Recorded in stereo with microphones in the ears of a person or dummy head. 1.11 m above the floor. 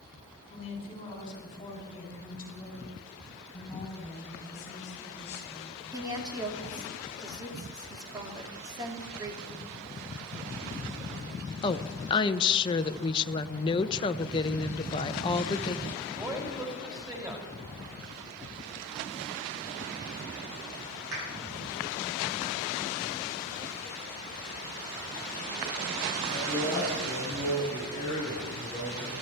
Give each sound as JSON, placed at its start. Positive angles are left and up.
{"t": 0.5, "sound": "a woman speaking", "side_deg": 30, "distance_m": 5.0}
{"t": 5.9, "sound": "a woman speaking", "side_deg": -20, "distance_m": 2.0}
{"t": 11.6, "sound": "a woman speaking", "side_deg": 25, "distance_m": 0.7}
{"t": 15.9, "sound": "a woman speaking", "side_deg": -20, "distance_m": 5.0}
{"t": 21.1, "sound": "a clap", "side_deg": -85, "distance_m": 9.5}
{"t": 26.3, "sound": "a man speaking", "side_deg": 30, "distance_m": 8.0}